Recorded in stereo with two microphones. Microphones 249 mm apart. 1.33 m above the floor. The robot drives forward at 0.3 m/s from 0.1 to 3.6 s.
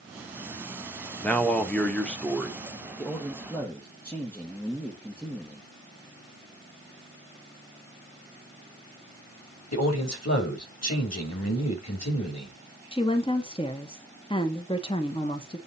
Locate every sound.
1.2 s a man speaking: 5° left (ahead or behind), 1.4 m
3.0 s a man speaking: 10° left (ahead or behind), 1.3 m
9.7 s a man speaking: 80° left, 3.5 m
12.9 s a woman speaking: 20° left (ahead or behind), 1.1 m